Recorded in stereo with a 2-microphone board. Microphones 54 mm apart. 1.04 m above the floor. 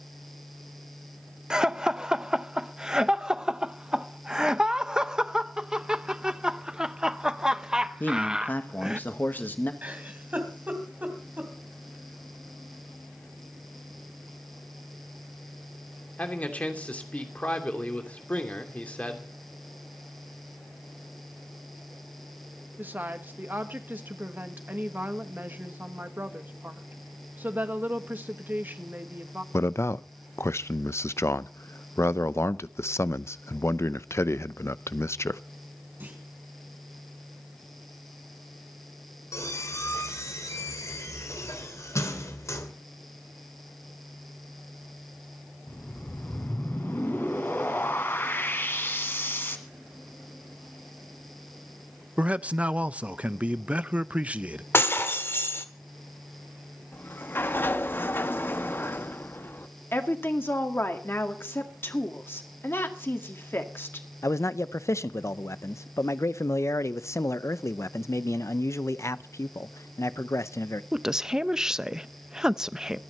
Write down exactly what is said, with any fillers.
Being on platforms, the horses no. Having a chance to speak privately with Springer, he said, "Besides, the object is to prevent any violent measures on my brother's part, so that a little precipitation may be advised." "What about?" questioned Missus John, rather alarmed at this summons and wondering if Teddy had been up to mischief. Perhaps now also can be better appreciated. Everything's all right now except tools, and that's easy fixed. I was not yet proficient with all the weapons, but my great familiarity with similar earthly weapons made me an unusually apt pupil, and I progressed in a very... What does Hamish say? Handsome Hamish.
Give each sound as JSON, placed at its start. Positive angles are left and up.
{"t": 1.5, "sound": "laughter", "side_deg": -10, "distance_m": 0.8}
{"t": 8.0, "sound": "a man speaking", "side_deg": 40, "distance_m": 1.6}
{"t": 9.8, "sound": "a giggle", "side_deg": -30, "distance_m": 3.0}
{"t": 16.2, "sound": "a man speaking", "side_deg": 20, "distance_m": 2.5}
{"t": 22.8, "sound": "a woman speaking", "side_deg": -30, "distance_m": 1.4}
{"t": 29.5, "sound": "a man speaking", "side_deg": 50, "distance_m": 0.5}
{"t": 36.0, "sound": "a clunk", "side_deg": -40, "distance_m": 5.0}
{"t": 39.3, "sound": "a squeak", "side_deg": 60, "distance_m": 1.9}
{"t": 45.7, "sound": "a whoosh", "side_deg": 45, "distance_m": 2.0}
{"t": 52.2, "sound": "a man speaking", "side_deg": -25, "distance_m": 0.5}
{"t": 54.7, "sound": "breaking glass", "side_deg": 40, "distance_m": 1.1}
{"t": 56.9, "sound": "a sliding door", "side_deg": 35, "distance_m": 0.7}
{"t": 59.9, "sound": "a woman speaking", "side_deg": 45, "distance_m": 1.9}
{"t": 64.2, "sound": "a man speaking", "side_deg": 60, "distance_m": 0.6}
{"t": 70.9, "sound": "a woman speaking", "side_deg": -5, "distance_m": 0.6}